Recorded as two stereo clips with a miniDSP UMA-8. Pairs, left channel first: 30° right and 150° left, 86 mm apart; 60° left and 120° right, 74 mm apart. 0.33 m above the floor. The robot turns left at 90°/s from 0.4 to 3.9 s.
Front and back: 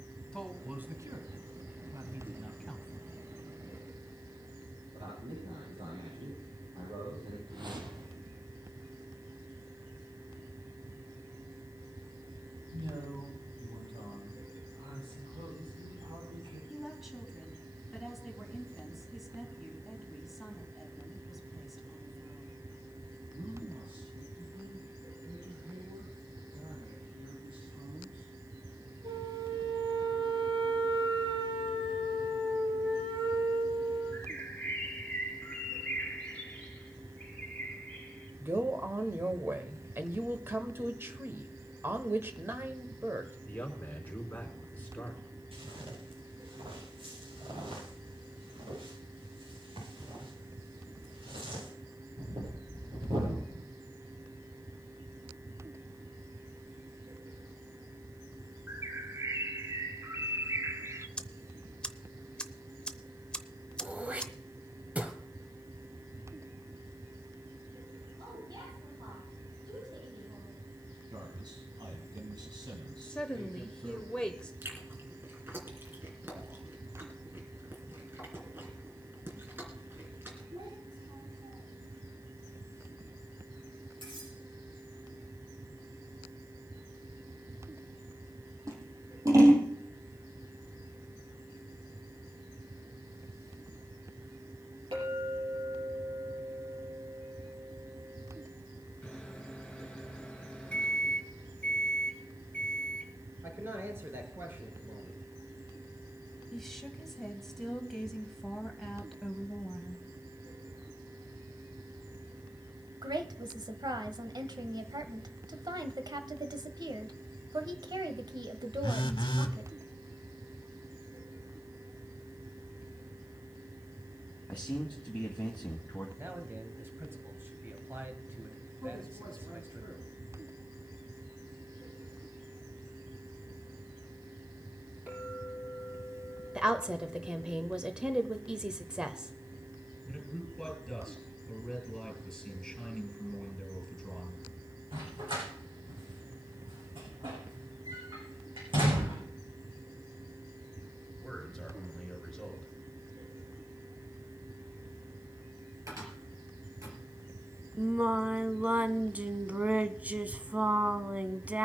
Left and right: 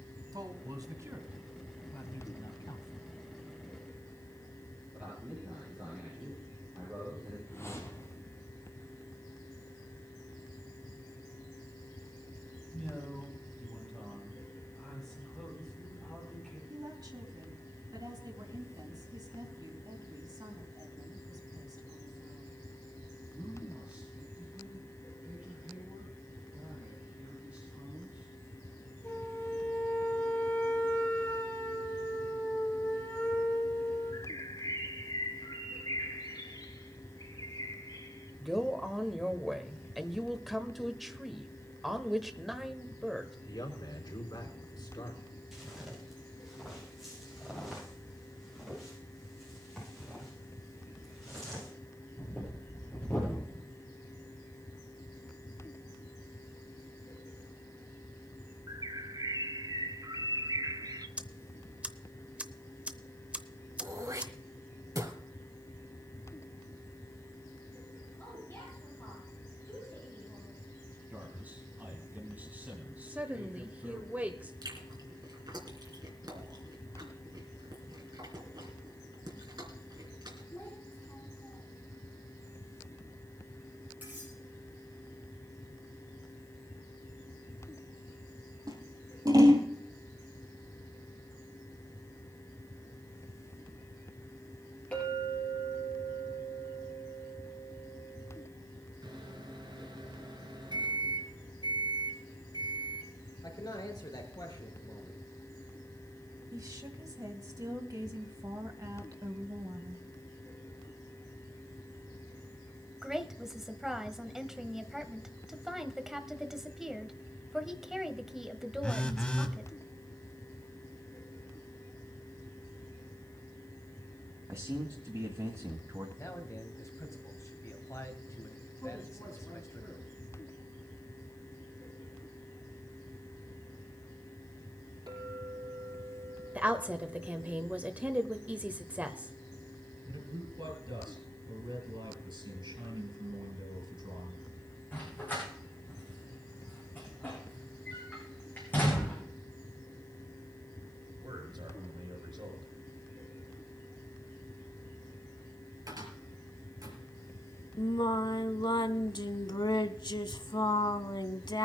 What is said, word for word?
Paul was the curate, but he did not count for me. About three times I answered. I rose and No, he went on. I suppose we hardly could. He loved children, but as they were infants, his nephew, Edwy, son of Edmund, was placed on the throne. You must Major Hayward died during his times. Go on your way, and you will come to a tree on which nine birds. The young man drew back with a start. Suddenly he awakes. I cannot answer that question at the moment. He shook his head, still gazing far out over the water. Great was his surprise on entering the apartment to find the captive had disappeared, for he carried the key of the door in his pocket. I seemed to be advancing toward... Now and then, this principle should be applied to an advanced semester. The outset of the campaign was attended with easy success. In it grew quite dusk, a red light was seen shining from the window of the drawing room. Words are only a result. My London Bridge is falling down.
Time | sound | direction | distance
0.3 | a man speaking | 110° right | 1.9 m
4.9 | a man speaking | 165° left | 8.5 m
7.5 | a whoosh | 115° left | 2 m
12.7 | a man speaking | 145° left | 10 m
16.7 | a woman speaking | 120° right | 3 m
23.3 | a man speaking | 165° left | 7 m
29.0 | a flute | 125° left | 3 m
34.1 | a bird | 45° left | 3.5 m
38.4 | a man speaking | 150° left | 1.1 m
43.5 | a man speaking | 40° left | 3.5 m
45.5 | footsteps | 150° left | 8 m
52.2 | breathing | 135° left | 8 m
58.7 | a bird | 150° right | 0.7 m
61.2 | ticking | 85° right | 0.7 m
63.8 | throat clearing | 140° right | 1.7 m
68.2 | a woman speaking | 115° left | 8 m
71.1 | a man speaking | 175° left | 3 m
73.0 | a woman speaking | 95° right | 0.9 m
74.6 | chewing | 145° right | 3 m
80.5 | a child speaking | 130° left | 8 m
84.0 | cutlery clinking | 170° left | 7 m
88.7 | scissors | 155° right | 3.5 m
94.9 | a clink | 135° left | 5.5 m
99.0 | a microwave | 110° right | 4 m
103.4 | a man speaking | 90° left | 4.5 m
106.5 | a woman speaking | 115° right | 1.7 m
113.0 | a woman speaking | 155° left | 1.3 m
118.8 | a phone buzzing | 15° right | 1.1 m
124.5 | a man speaking | 100° right | 1.7 m
126.2 | a man speaking | 95° left | 1.9 m
128.8 | a woman speaking | 110° left | 6.5 m
135.1 | a clink | 140° right | 5 m
136.6 | a woman speaking | 145° right | 0.9 m
140.1 | a man speaking | 115° right | 5.5 m
144.9 | a dog barking | 130° left | 6 m
151.2 | a man speaking | 120° right | 5.5 m
155.9 | a cupboard door | 155° right | 4 m
157.8 | singing | 80° left | 0.7 m